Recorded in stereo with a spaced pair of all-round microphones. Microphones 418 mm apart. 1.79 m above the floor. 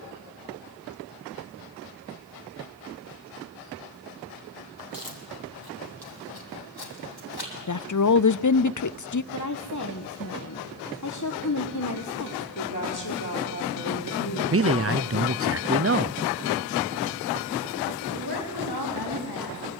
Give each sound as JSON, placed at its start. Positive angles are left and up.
{"t": 4.8, "sound": "footsteps", "side_deg": 50, "distance_m": 3.0}
{"t": 7.7, "sound": "a woman speaking", "side_deg": 45, "distance_m": 0.5}
{"t": 9.3, "sound": "a woman speaking", "side_deg": 45, "distance_m": 1.3}
{"t": 12.6, "sound": "a woman speaking", "side_deg": 45, "distance_m": 5.5}
{"t": 14.5, "sound": "a man speaking", "side_deg": -35, "distance_m": 0.6}
{"t": 18.1, "sound": "a woman speaking", "side_deg": -65, "distance_m": 4.5}